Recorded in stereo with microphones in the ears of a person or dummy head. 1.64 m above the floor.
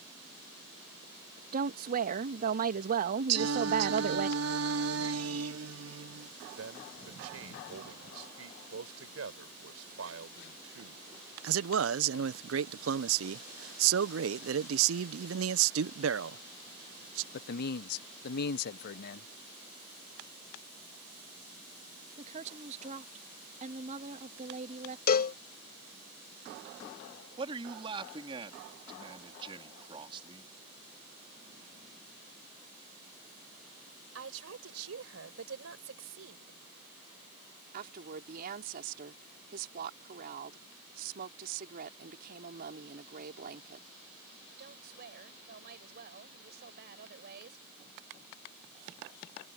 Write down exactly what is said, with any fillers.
Don't swear, though might as well. He was so bad other way. Then the chain holding his feet close together was filed in two. As it was, and with great diplomacy, so great that it deceived even the astute Beryl. But the means, the means, said Ferdinand. The curtain was dropped, and the mother of the lady left. What are you laughing at? Demanded Jenny crossly. I tried to cheer her, but did not succeed. Afterward, the ancestor, his flock corralled, smoked a cigarette and became a mummy in a gray blanket. Don't swear, though might as well. He was so bad other ways.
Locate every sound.
1.5 s a woman speaking: 50° right (ahead or behind)
3.3 s singing: 85° right
6.6 s a man speaking: 80° right
11.4 s a man speaking: 80° right
17.3 s a man speaking: 55° left (ahead or behind)
22.2 s a woman speaking: 40° right (ahead or behind)
25.1 s a cowbell: 45° left (ahead or behind)
27.4 s a man speaking: 25° right (ahead or behind)
34.1 s a woman speaking: 85° right
37.7 s a woman speaking: 50° right (ahead or behind)
44.6 s a woman speaking: 55° right (ahead or behind)